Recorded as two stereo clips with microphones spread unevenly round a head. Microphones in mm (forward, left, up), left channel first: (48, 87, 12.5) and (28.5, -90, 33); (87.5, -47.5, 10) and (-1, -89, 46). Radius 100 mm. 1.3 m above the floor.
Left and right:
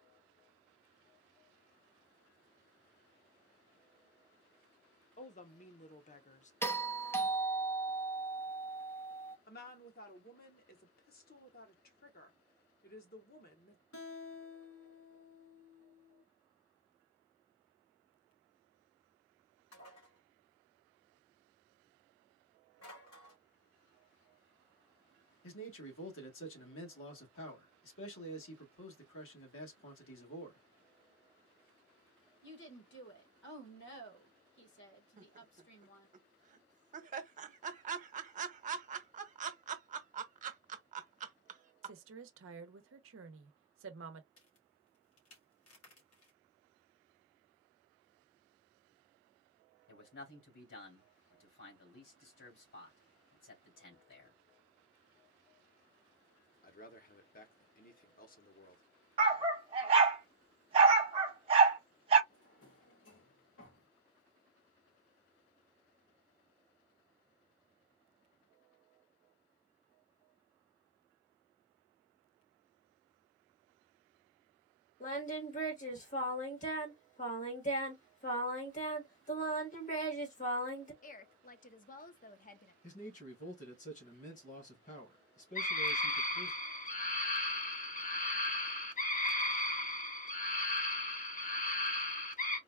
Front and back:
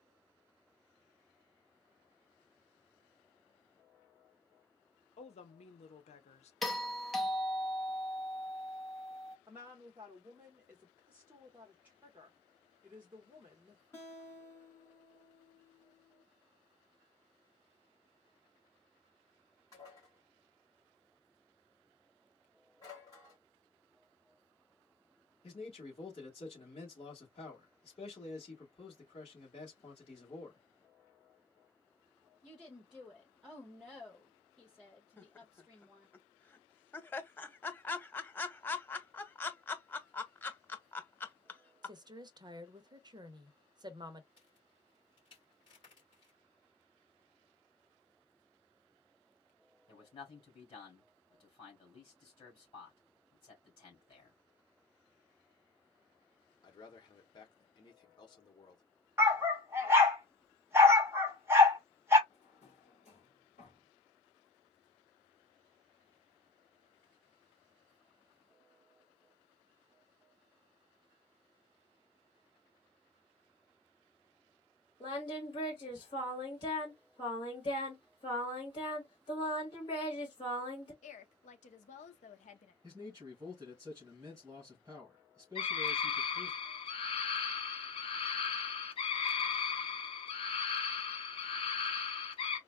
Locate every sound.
5.2 s a woman speaking: 35° left, 0.8 m
6.6 s a doorbell: 50° left, 0.7 m
9.5 s a woman speaking: 120° left, 0.9 m
13.9 s a guitar: 105° left, 1.3 m
19.7 s dishes clattering: 105° left, 1.7 m
25.4 s a man speaking: 80° left, 1.3 m
32.4 s a woman speaking: 115° left, 1.4 m
35.2 s laughter: 50° right, 1.0 m
41.8 s a woman speaking: 120° right, 0.6 m
44.4 s a crack: 95° left, 1.7 m
49.9 s a man speaking: 75° left, 2.5 m
56.6 s a man speaking: 55° left, 0.9 m
59.2 s a dog barking: 135° right, 0.8 m
62.3 s a drawer: 70° left, 1.9 m
75.0 s singing: 85° left, 1.1 m
81.0 s a woman speaking: 40° left, 0.6 m
82.8 s a man speaking: 130° left, 1.4 m
85.5 s a scream: 40° left, 1.0 m